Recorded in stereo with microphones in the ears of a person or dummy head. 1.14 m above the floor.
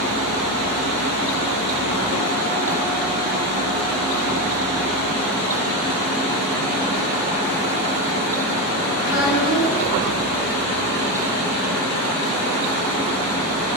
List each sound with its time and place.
9.0 s a child speaking: 70° left (ahead or behind), 4 m